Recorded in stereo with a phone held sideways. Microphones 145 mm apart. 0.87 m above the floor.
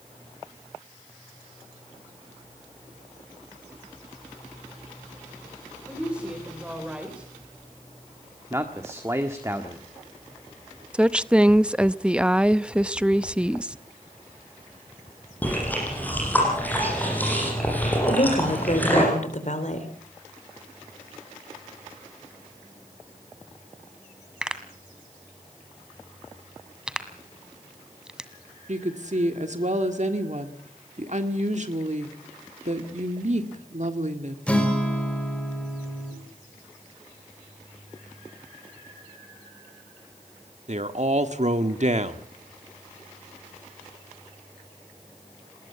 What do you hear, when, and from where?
5.9 s a woman speaking: 10° right (ahead or behind), 4 m
8.5 s a man speaking: 20° right (ahead or behind), 1.5 m
10.9 s a woman speaking: 5° right (ahead or behind), 0.6 m
15.4 s chewing: 10° left (ahead or behind), 8.5 m
18.1 s a woman speaking: 55° left (ahead or behind), 3.5 m
24.4 s a pop: 5° right (ahead or behind), 1.7 m
28.7 s a woman speaking: 55° right (ahead or behind), 1.9 m
34.5 s a guitar: 10° left (ahead or behind), 5 m
40.7 s a man speaking: 55° right (ahead or behind), 1.5 m